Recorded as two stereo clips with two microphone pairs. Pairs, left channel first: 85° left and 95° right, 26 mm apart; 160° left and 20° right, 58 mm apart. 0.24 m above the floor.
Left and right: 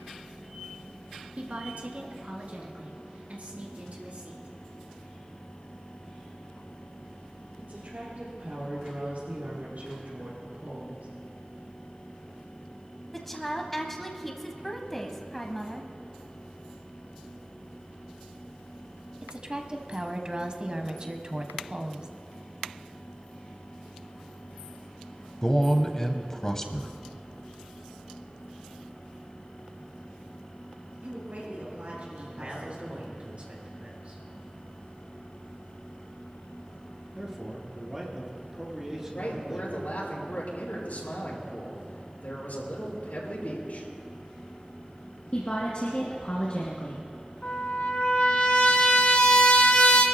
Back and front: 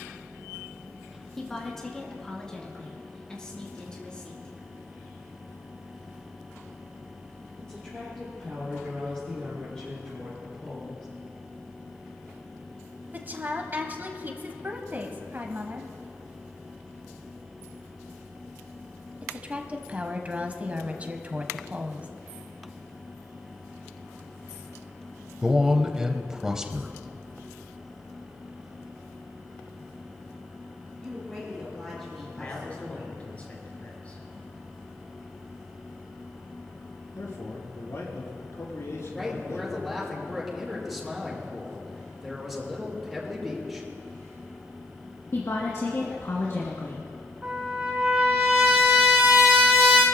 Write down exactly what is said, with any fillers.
He bought a ticket apologetically and sneaked into his seat. Its attractive power draws the average enjoy the homes. The child actually keeps his birthdays, cried Mother. Its attractive power draws the armature toward the poles. Go on and prosper. You would greatly oblige me by others knowing to respect the prayers. Therefore, the right of appropriation. Right where the laughing brook entered the smiling pool, there was a little pebbly beach. He bought a ticket apologetically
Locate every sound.
1.4 s a woman speaking: 115° right, 2.5 m; by 4.5 s 125° right, 4 m
7.6 s a woman speaking: 120° right, 5.5 m
13.1 s a woman speaking: 10° left, 1.3 m
19.2 s a woman speaking: 70° right, 1.1 m
25.4 s a man speaking: 45° left, 1.0 m
31.0 s a woman speaking: 115° right, 5 m
32.4 s a man speaking: 130° right, 4.5 m
37.1 s a man speaking: 165° right, 3.5 m
39.1 s a man speaking: 75° left, 4 m
45.3 s a woman speaking: 130° left, 2.5 m
47.4 s a trumpet: 55° left, 3 m